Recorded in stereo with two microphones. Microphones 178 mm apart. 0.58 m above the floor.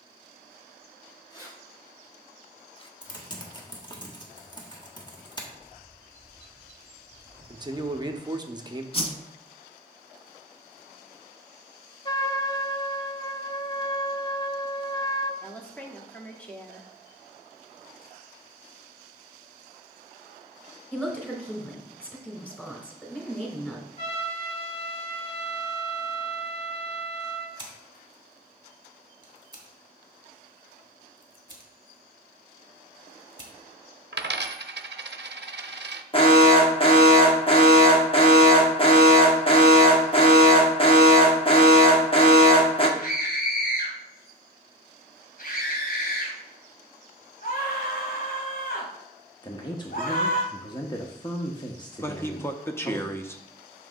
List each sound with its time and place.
1.3 s keys jangling: 25° left (ahead or behind), 2 m
3.0 s typing on a keyboard: 25° left (ahead or behind), 1.3 m
5.5 s a bird: 25° left (ahead or behind), 4.5 m
7.5 s a man speaking: 25° right (ahead or behind), 0.7 m
8.9 s a whoosh: 35° left (ahead or behind), 0.7 m
12.1 s a trumpet: 25° left (ahead or behind), 0.5 m
15.4 s a woman speaking: 10° left (ahead or behind), 1.2 m
20.9 s a woman speaking: 5° left (ahead or behind), 2 m
24.0 s a trumpet: 40° left (ahead or behind), 4 m
27.6 s scissors: 25° right (ahead or behind), 1.9 m
34.1 s a dropped coin: 85° right, 0.6 m
36.1 s an alarm: 30° left (ahead or behind), 1.0 m
43.0 s a scream: 60° left (ahead or behind), 3 m
49.4 s a man speaking: 25° left (ahead or behind), 0.7 m
52.0 s a man speaking: 15° left (ahead or behind), 0.6 m